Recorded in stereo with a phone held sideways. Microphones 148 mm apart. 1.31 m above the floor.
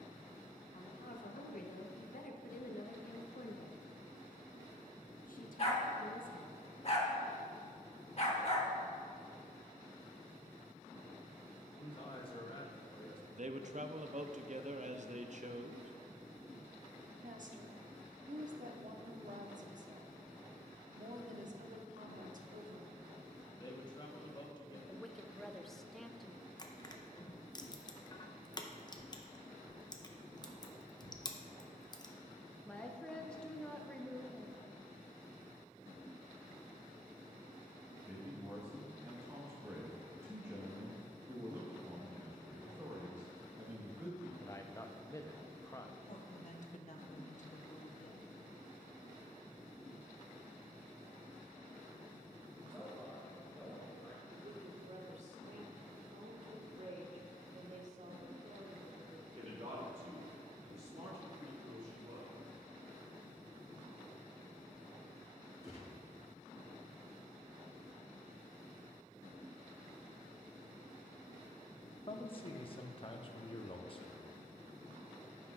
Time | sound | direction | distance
0.7 | a woman speaking | 70° left (ahead or behind) | 0.9 m
5.6 | a dog barking | 45° left (ahead or behind) | 1.3 m
11.7 | a man speaking | 40° left (ahead or behind) | 1.2 m
13.3 | a man speaking | 55° right (ahead or behind) | 0.6 m
17.2 | a woman speaking | 60° right (ahead or behind) | 0.9 m
23.5 | a man speaking | 30° left (ahead or behind) | 1.1 m
24.9 | a woman speaking | centre (ahead or behind) | 0.6 m
26.6 | crushing | 30° left (ahead or behind) | 0.6 m
32.6 | a woman speaking | 5° left (ahead or behind) | 0.6 m
38.1 | a man speaking | 15° right (ahead or behind) | 1.2 m
44.4 | a man speaking | 20° left (ahead or behind) | 0.6 m
46.1 | a woman speaking | 55° left (ahead or behind) | 0.9 m
52.7 | a man speaking | 5° left (ahead or behind) | 3 m
54.3 | a woman speaking | 55° right (ahead or behind) | 1.5 m
59.4 | a man speaking | 50° right (ahead or behind) | 2.5 m
65.6 | a gunshot | 25° right (ahead or behind) | 2.5 m
72.1 | a man speaking | 35° left (ahead or behind) | 0.7 m